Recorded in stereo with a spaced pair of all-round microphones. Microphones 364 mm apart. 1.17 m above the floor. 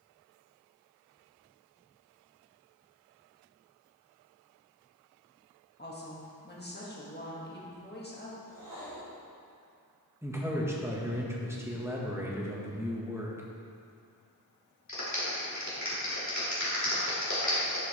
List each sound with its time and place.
5.8 s a woman speaking: 25° left (ahead or behind), 1.9 m
8.4 s a whoosh: 55° left (ahead or behind), 3 m
10.2 s a man speaking: 5° right (ahead or behind), 1.5 m
14.9 s a clap: 45° left (ahead or behind), 3 m